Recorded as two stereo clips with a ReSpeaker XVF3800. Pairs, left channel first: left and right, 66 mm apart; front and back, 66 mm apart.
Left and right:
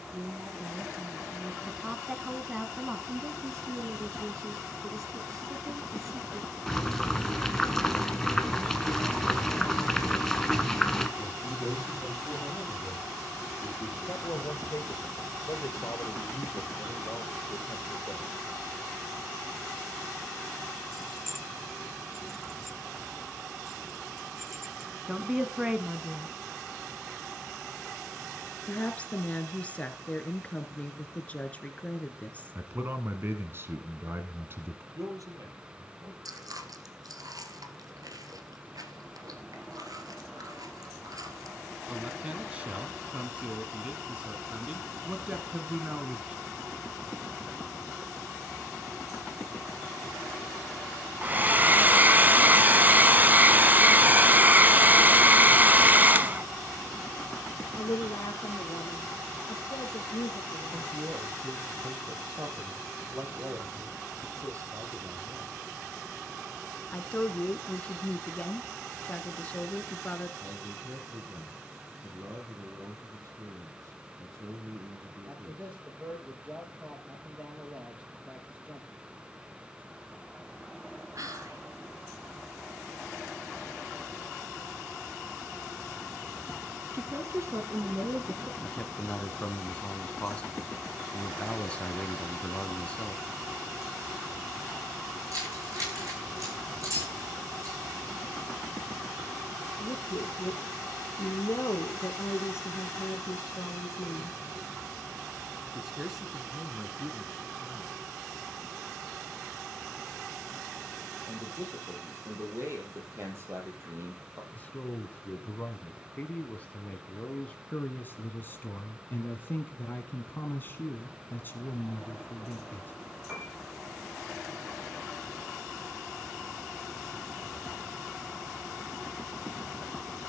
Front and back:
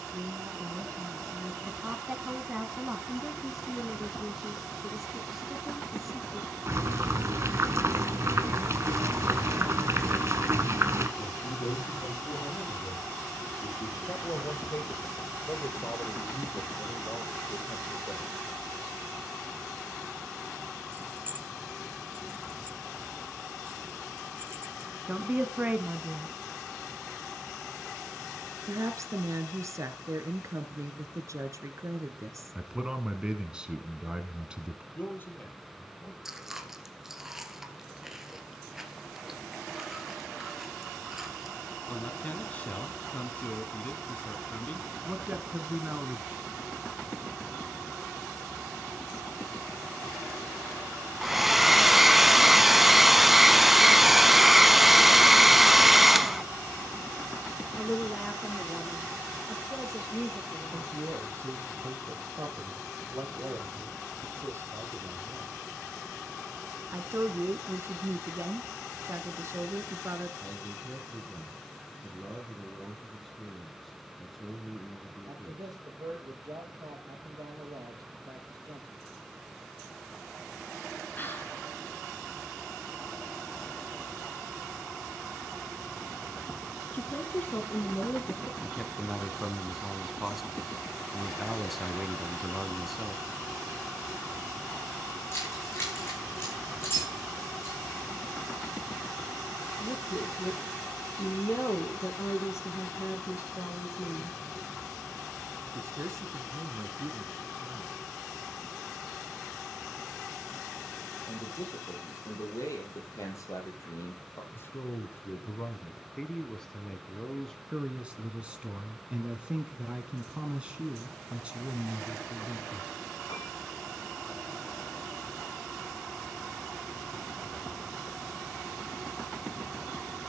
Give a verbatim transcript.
네, 어, 이렇게 perfect welcome offen들 testimony Jesus Kristi sebagai disciple. Those who come forward again. The example on one page of Frederick Solomon's music when he launched the Temple Band. Don't be afraid, my dear. Perhaps the man who sat there in company with the judge regretted this. I put on my bathing suit and dived into the yours again. A left-handed shell comes to Edith and starts pounding. What depth have we now reached? A little laugh from the woman, a pleasant musical laugh. Yeah, it seems to take the company, like loyalty, exists larger than him. I told you we should meet again, shouted the soldier to Father. I regret again. To love is a relative experience. It's only in the deep. After this, the bird would drag Pat up and down the logs to practice jumping. She placed herself in the middle of the pit. I kept the matter from him as long as possible, and with Alice I waited on Bernard himself. Look, Wilfred, you know that I was to have had his father's money. I could scarcely contain my feelings at the time. And the difficulties in the way of the translated dream are betrothed with Horizon. Katie was to make Rose curious little story, and I think that I can promise you that you will never forget it.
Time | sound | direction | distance
0.1 | a woman speaking | 140° right | 7 m
1.6 | a woman speaking | 140° right | 1.5 m
3.1 | a woman speaking | 90° right | 2.5 m
6.7 | boiling | 170° left | 1.4 m
11.2 | a man speaking | 10° right | 8.5 m
14.1 | a man speaking | 50° left | 4.5 m
20.9 | keys jangling | 175° right | 0.8 m
25.1 | a woman speaking | 145° right | 1.1 m
28.7 | a woman speaking | 155° left | 1.8 m
32.5 | a man speaking | 115° right | 1.5 m
35.0 | a man speaking | 60° right | 4.5 m
36.2 | chewing | 95° right | 2.0 m
41.9 | a man speaking | 45° right | 1.6 m
45.0 | a man speaking | 145° right | 1.6 m
51.2 | a hair dryer | 100° right | 0.8 m
57.8 | a woman speaking | 95° left | 3.5 m
60.7 | a man speaking | 130° right | 4.5 m
66.9 | a woman speaking | 150° left | 1.3 m
70.4 | a man speaking | 90° right | 3 m
75.2 | a man speaking | 155° right | 5 m
81.2 | whispering | 60° right | 2.5 m
86.9 | a woman speaking | 55° right | 2 m
88.6 | a man speaking | 95° left | 1.0 m
95.3 | keys jangling | 55° right | 9.5 m
99.8 | a woman speaking | 45° left | 4 m
105.7 | a man speaking | 175° right | 1.8 m
111.3 | a man speaking | 40° right | 5 m
114.5 | a man speaking | 35° left | 2 m
116.2 | a man speaking | 70° left | 1.1 m
117.7 | a man speaking | 120° left | 1.2 m
123.3 | a piano | 25° right | 5.5 m